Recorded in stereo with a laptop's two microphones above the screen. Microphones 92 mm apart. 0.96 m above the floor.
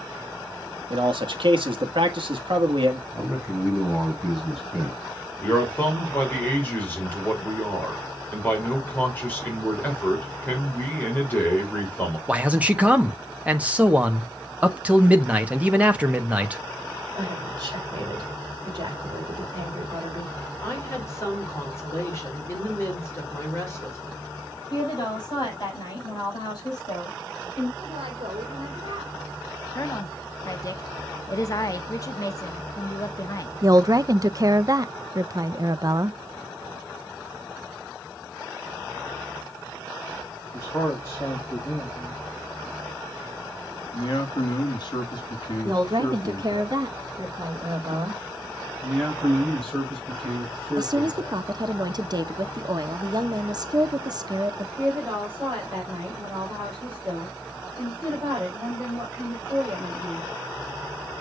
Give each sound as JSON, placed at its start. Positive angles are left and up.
{"t": 0.9, "sound": "a man speaking", "side_deg": -65, "distance_m": 1.4}
{"t": 3.1, "sound": "a man speaking", "side_deg": -5, "distance_m": 5.0}
{"t": 5.4, "sound": "a man speaking", "side_deg": 20, "distance_m": 3.0}
{"t": 12.3, "sound": "a man speaking", "side_deg": -15, "distance_m": 0.9}
{"t": 17.1, "sound": "a woman speaking", "side_deg": -45, "distance_m": 4.0}
{"t": 20.6, "sound": "a woman speaking", "side_deg": 30, "distance_m": 3.0}
{"t": 24.7, "sound": "a woman speaking", "side_deg": 45, "distance_m": 4.5}
{"t": 27.8, "sound": "a woman speaking", "side_deg": -65, "distance_m": 2.5}
{"t": 29.8, "sound": "a woman speaking", "side_deg": 40, "distance_m": 1.0}
{"t": 33.6, "sound": "a woman speaking", "side_deg": -40, "distance_m": 0.5}
{"t": 40.5, "sound": "a man speaking", "side_deg": 25, "distance_m": 4.5}
{"t": 43.9, "sound": "a man speaking", "side_deg": 50, "distance_m": 1.5}
{"t": 45.6, "sound": "a woman speaking", "side_deg": -45, "distance_m": 1.6}
{"t": 48.8, "sound": "a man speaking", "side_deg": 5, "distance_m": 5.0}
{"t": 50.8, "sound": "a woman speaking", "side_deg": -50, "distance_m": 0.9}
{"t": 54.8, "sound": "a woman speaking", "side_deg": -20, "distance_m": 3.5}